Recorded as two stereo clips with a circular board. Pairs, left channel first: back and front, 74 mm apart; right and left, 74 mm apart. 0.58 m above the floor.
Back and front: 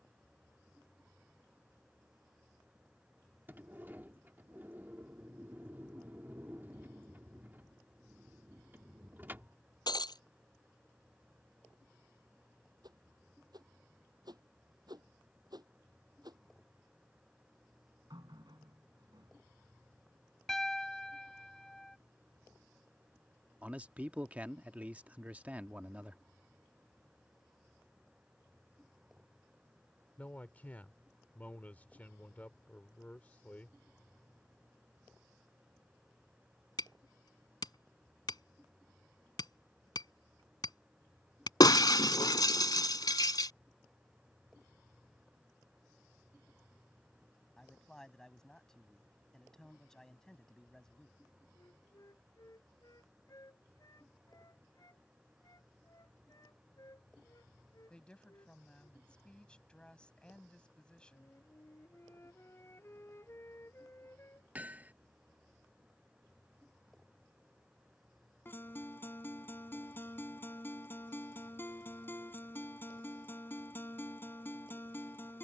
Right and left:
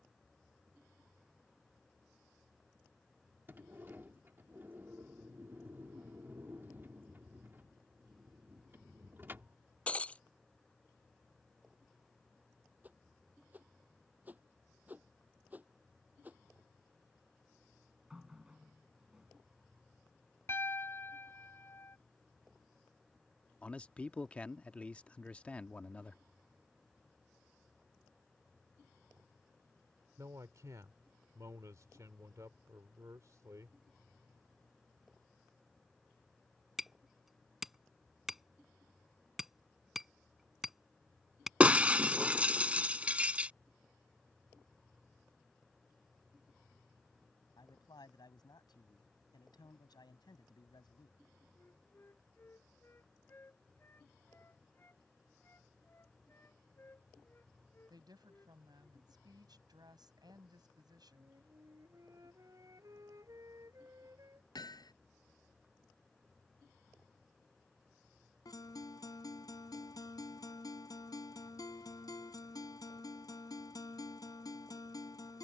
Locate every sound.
3.5 s a sliding door: 45° left
9.9 s breaking glass: 165° right
12.8 s a whoosh: 20° left
18.1 s a running tap: 5° left
20.5 s a piano: 100° right
23.6 s a man speaking: 45° right
30.2 s a man speaking: 115° left
36.8 s hammering: 175° left
41.6 s breaking glass: 160° left
47.6 s a man speaking: 100° right
51.5 s a flute: 150° right
57.9 s a woman speaking: 105° left
61.1 s a flute: 130° left
64.5 s hammering: 70° right
68.5 s a guitar: 120° right